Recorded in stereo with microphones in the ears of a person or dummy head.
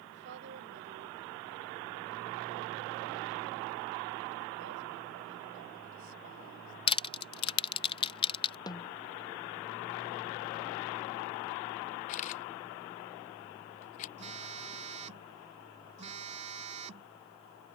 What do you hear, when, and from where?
0.1 s a woman speaking: 55° right (ahead or behind); by 6.7 s 65° right (ahead or behind)
6.9 s crushing: 30° left (ahead or behind)
8.7 s a snare drum: 25° left (ahead or behind)
12.1 s a camera shutter: 40° left (ahead or behind)
14.2 s a phone buzzing: 30° right (ahead or behind)